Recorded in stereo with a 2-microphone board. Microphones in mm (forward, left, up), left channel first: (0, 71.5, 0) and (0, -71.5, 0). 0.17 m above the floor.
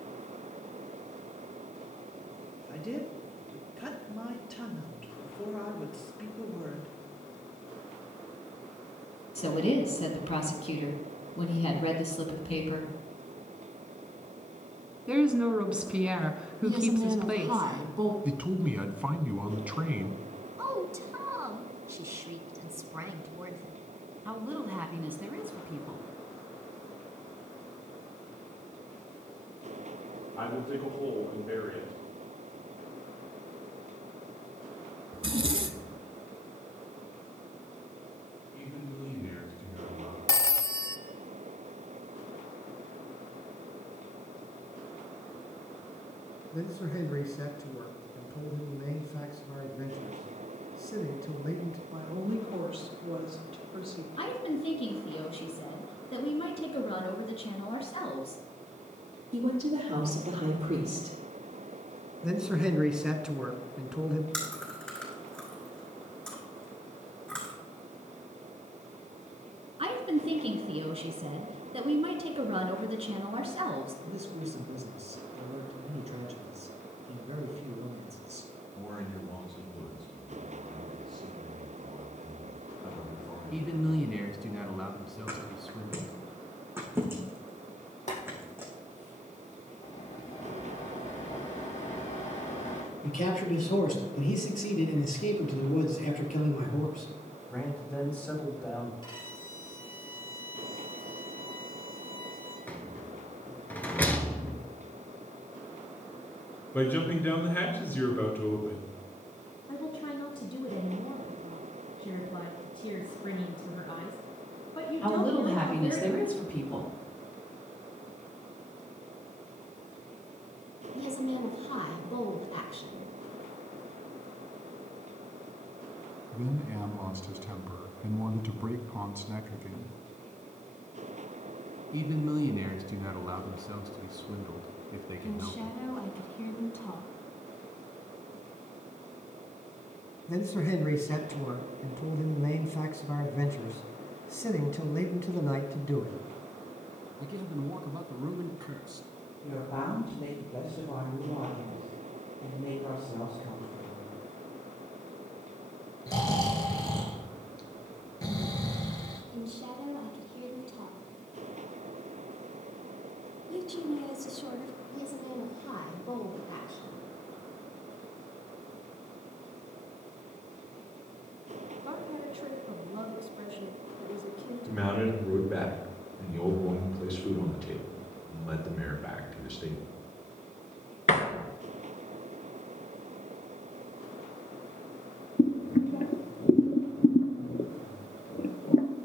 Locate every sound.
2.6 s a woman speaking: 5° left (ahead or behind), 3.5 m
9.3 s a woman speaking: 50° left (ahead or behind), 2 m
15.1 s a woman speaking: 10° right (ahead or behind), 1.3 m
16.6 s a woman speaking: 30° right (ahead or behind), 1.7 m
18.2 s a man speaking: 10° right (ahead or behind), 1.1 m
20.6 s a woman speaking: 20° right (ahead or behind), 1.5 m
24.2 s a woman speaking: 15° right (ahead or behind), 1.3 m
30.4 s a man speaking: 25° left (ahead or behind), 6 m
35.1 s a zipper: 40° right (ahead or behind), 0.7 m
38.5 s a man speaking: 15° left (ahead or behind), 6 m
40.3 s a phone ringing: 25° left (ahead or behind), 0.6 m
46.5 s a man speaking: 25° left (ahead or behind), 1.7 m
51.9 s a woman speaking: 45° right (ahead or behind), 4.5 m
54.2 s a woman speaking: 45° left (ahead or behind), 2.5 m
59.3 s a woman speaking: 55° right (ahead or behind), 4.5 m
62.2 s a man speaking: 5° right (ahead or behind), 1.5 m
64.3 s chewing: 10° left (ahead or behind), 5.5 m
69.8 s a woman speaking: 45° right (ahead or behind), 1.7 m
74.0 s a man speaking: 50° right (ahead or behind), 2.5 m
78.8 s a man speaking: 10° left (ahead or behind), 6.5 m
83.5 s a man speaking: centre (ahead or behind), 1.2 m
85.3 s a thud: 15° right (ahead or behind), 4 m
88.1 s boiling: 55° left (ahead or behind), 3.5 m
93.0 s a man speaking: 70° left (ahead or behind), 3.5 m
97.5 s a man speaking: 15° left (ahead or behind), 6.5 m
99.0 s a violin: 35° left (ahead or behind), 4 m
102.7 s a rattle: 15° left (ahead or behind), 1.7 m
106.7 s a man speaking: 15° left (ahead or behind), 3 m
109.7 s a woman speaking: 40° left (ahead or behind), 1.4 m
115.0 s a woman speaking: 10° left (ahead or behind), 4.5 m
121.0 s a woman speaking: 45° left (ahead or behind), 2 m
126.3 s a man speaking: 15° right (ahead or behind), 1.0 m
131.9 s a man speaking: 25° right (ahead or behind), 1.2 m
135.2 s a woman speaking: 15° left (ahead or behind), 1.7 m
140.3 s a man speaking: 20° left (ahead or behind), 1.3 m
147.2 s a man speaking: 30° right (ahead or behind), 1.2 m
149.4 s a woman speaking: 45° left (ahead or behind), 6.5 m
156.1 s snoring: 25° left (ahead or behind), 1.8 m
159.3 s a woman speaking: 45° right (ahead or behind), 4.5 m
163.5 s a woman speaking: centre (ahead or behind), 1.4 m
164.9 s a woman speaking: 30° left (ahead or behind), 3 m
171.8 s a woman speaking: 45° right (ahead or behind), 1.5 m
174.7 s a man speaking: 10° left (ahead or behind), 5 m
181.1 s a door slam: 60° left (ahead or behind), 1.7 m
185.4 s boiling: 70° left (ahead or behind), 0.9 m